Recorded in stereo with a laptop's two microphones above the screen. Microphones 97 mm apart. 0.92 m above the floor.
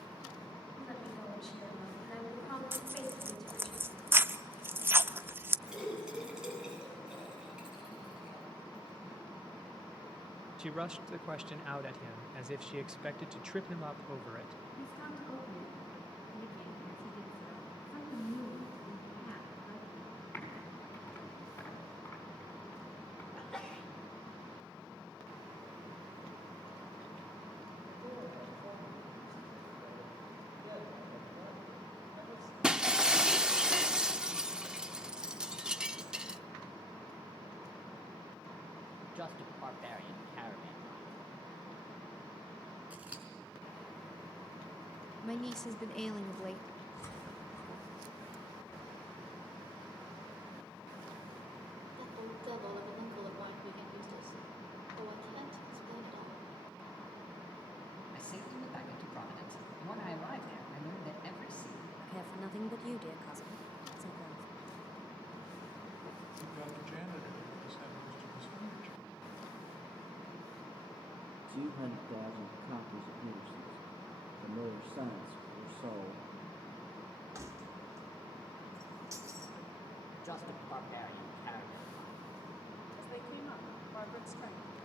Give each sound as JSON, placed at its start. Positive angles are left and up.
{"t": 0.8, "sound": "a woman speaking", "side_deg": 5, "distance_m": 8.5}
{"t": 2.7, "sound": "tearing paper", "side_deg": -25, "distance_m": 0.5}
{"t": 5.7, "sound": "a splash", "side_deg": -10, "distance_m": 9.0}
{"t": 10.6, "sound": "a man speaking", "side_deg": -5, "distance_m": 0.6}
{"t": 14.8, "sound": "a woman speaking", "side_deg": 10, "distance_m": 8.0}
{"t": 20.3, "sound": "typing on a keyboard", "side_deg": 20, "distance_m": 8.0}
{"t": 23.3, "sound": "a sneeze", "side_deg": 10, "distance_m": 3.5}
{"t": 27.9, "sound": "a man speaking", "side_deg": -45, "distance_m": 3.5}
{"t": 32.6, "sound": "breaking glass", "side_deg": -10, "distance_m": 0.5}
{"t": 39.1, "sound": "a man speaking", "side_deg": -10, "distance_m": 0.9}
{"t": 42.9, "sound": "scissors", "side_deg": -15, "distance_m": 5.5}
{"t": 45.2, "sound": "a woman speaking", "side_deg": 5, "distance_m": 0.9}
{"t": 46.9, "sound": "a cupboard door", "side_deg": 25, "distance_m": 8.0}
{"t": 52.0, "sound": "a woman speaking", "side_deg": -70, "distance_m": 4.0}
{"t": 58.1, "sound": "a man speaking", "side_deg": 10, "distance_m": 5.5}
{"t": 62.0, "sound": "a woman speaking", "side_deg": 5, "distance_m": 0.6}
{"t": 66.4, "sound": "a woman speaking", "side_deg": -5, "distance_m": 5.0}
{"t": 71.5, "sound": "a man speaking", "side_deg": -65, "distance_m": 1.1}
{"t": 77.3, "sound": "keys jangling", "side_deg": -35, "distance_m": 1.8}
{"t": 80.2, "sound": "a man speaking", "side_deg": 30, "distance_m": 2.0}
{"t": 83.0, "sound": "a woman speaking", "side_deg": 35, "distance_m": 2.0}